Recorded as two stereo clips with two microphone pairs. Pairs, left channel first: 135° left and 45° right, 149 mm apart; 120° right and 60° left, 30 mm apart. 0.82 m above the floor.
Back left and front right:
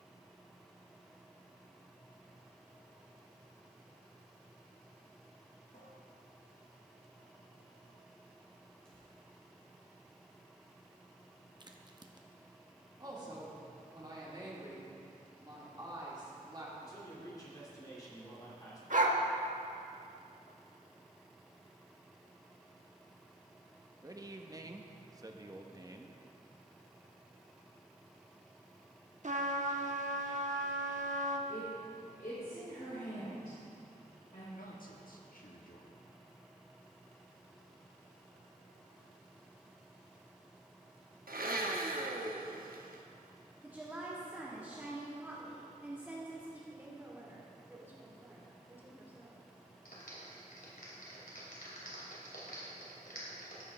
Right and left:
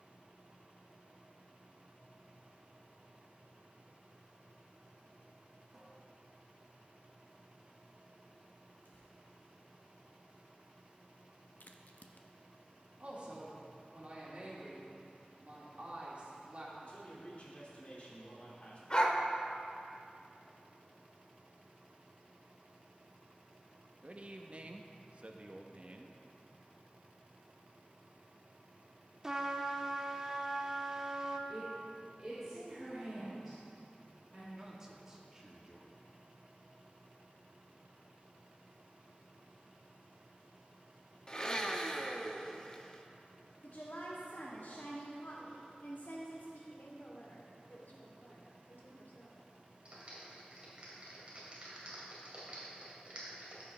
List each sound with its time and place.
5.7 s a cupboard door: 160° left, 1.8 m
8.8 s tearing paper: 145° right, 2.5 m
11.6 s a crack: 110° right, 0.6 m
13.0 s a woman speaking: 15° left, 2.0 m
16.8 s a man speaking: 165° right, 2.5 m
18.9 s a dog barking: 60° right, 0.8 m
24.0 s a man speaking: 20° left, 0.7 m
29.2 s a trumpet: 10° right, 0.7 m
31.5 s a woman speaking: 140° left, 3 m
34.5 s a man speaking: 130° left, 1.3 m
41.3 s a blender: 55° right, 0.7 m
43.6 s a woman speaking: 130° right, 1.2 m
46.7 s a woman speaking: 125° right, 1.9 m
49.9 s a clap: 115° left, 2.5 m